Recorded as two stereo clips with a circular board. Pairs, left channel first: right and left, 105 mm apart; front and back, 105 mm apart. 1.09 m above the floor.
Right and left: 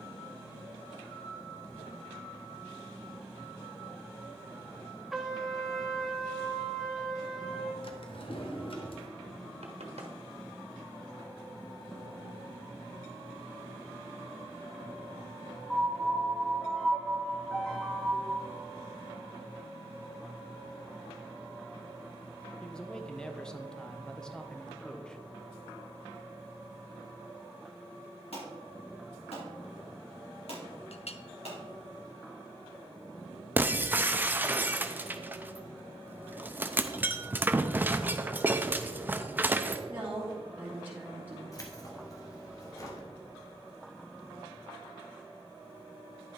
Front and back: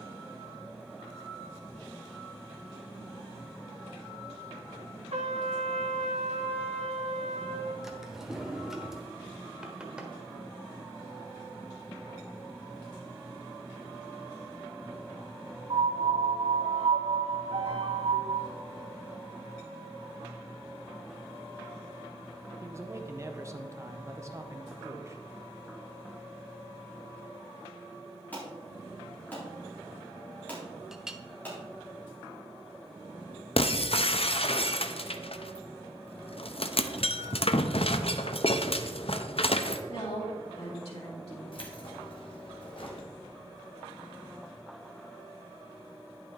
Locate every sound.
5.1 s a trumpet: 175° left, 1.1 m
7.8 s a drawer: 95° right, 1.1 m
9.6 s knocking: 100° left, 1.3 m
15.7 s a piano: 175° right, 1.1 m
22.6 s a man speaking: 165° right, 0.8 m
28.3 s an alarm: 75° right, 3.5 m
30.9 s a clink: 95° right, 0.6 m
33.6 s breaking glass: 20° left, 0.5 m
39.9 s a woman speaking: 15° left, 2.5 m
41.5 s keys jangling: 35° right, 1.7 m